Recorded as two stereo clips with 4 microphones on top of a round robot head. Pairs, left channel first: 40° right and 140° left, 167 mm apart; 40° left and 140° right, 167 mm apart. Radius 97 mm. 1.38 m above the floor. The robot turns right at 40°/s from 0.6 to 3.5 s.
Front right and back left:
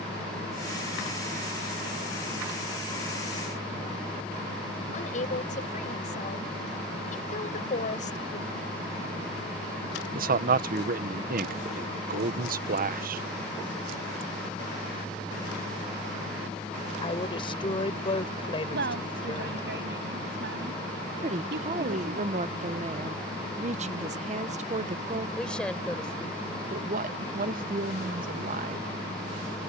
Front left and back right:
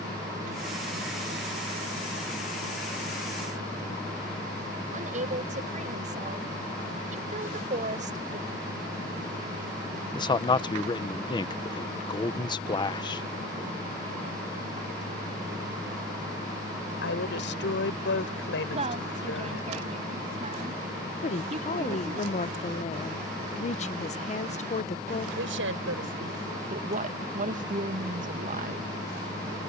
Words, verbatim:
Unable to free himself, he filled the forest with pain. This ought not to be written in ink, but in golden splash. I will destroy both Claven's well, Pretty, equally remarked the lamb, reaching his hands toward the quilt. We should go to sleep. But what? What if the old man's alive?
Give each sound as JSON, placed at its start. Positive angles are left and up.
{"t": 4.9, "sound": "a woman speaking", "azimuth_deg": -90}
{"t": 10.1, "sound": "a man speaking", "azimuth_deg": 105}
{"t": 17.0, "sound": "a woman speaking", "azimuth_deg": 20}
{"t": 18.7, "sound": "a woman speaking", "azimuth_deg": 165}
{"t": 21.2, "sound": "a woman speaking", "azimuth_deg": 90}
{"t": 25.4, "sound": "a woman speaking", "azimuth_deg": -125}
{"t": 26.7, "sound": "a woman speaking", "azimuth_deg": 180}